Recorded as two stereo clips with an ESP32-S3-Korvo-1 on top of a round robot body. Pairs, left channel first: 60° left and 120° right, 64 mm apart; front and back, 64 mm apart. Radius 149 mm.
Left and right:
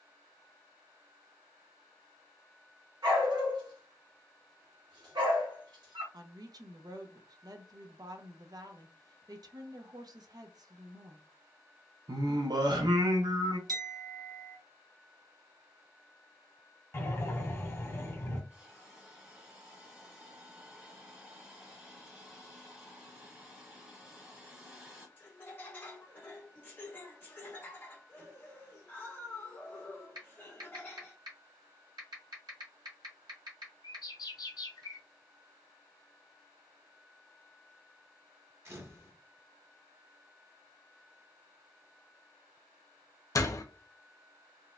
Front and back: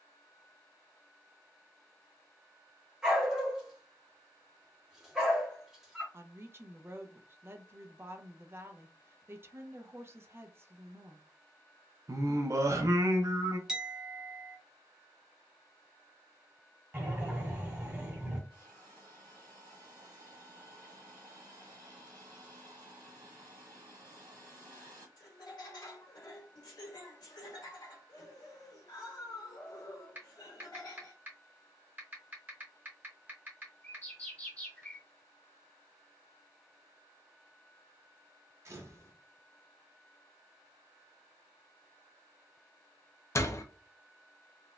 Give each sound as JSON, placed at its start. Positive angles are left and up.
{"t": 3.0, "sound": "a dog barking", "azimuth_deg": -100, "distance_m": 1.1}
{"t": 6.1, "sound": "a woman speaking", "azimuth_deg": -130, "distance_m": 0.8}
{"t": 12.1, "sound": "singing", "azimuth_deg": -135, "distance_m": 0.6}
{"t": 13.7, "sound": "a clink", "azimuth_deg": -100, "distance_m": 1.2}
{"t": 16.9, "sound": "breathing", "azimuth_deg": 115, "distance_m": 0.9}
{"t": 18.5, "sound": "a hiss", "azimuth_deg": 165, "distance_m": 1.2}
{"t": 25.2, "sound": "laughter", "azimuth_deg": -5, "distance_m": 1.7}
{"t": 30.1, "sound": "typing on a keyboard", "azimuth_deg": -120, "distance_m": 2.0}
{"t": 33.8, "sound": "a bird", "azimuth_deg": 70, "distance_m": 1.0}
{"t": 38.6, "sound": "a camera shutter", "azimuth_deg": -155, "distance_m": 1.4}
{"t": 43.4, "sound": "a door slam", "azimuth_deg": 35, "distance_m": 0.7}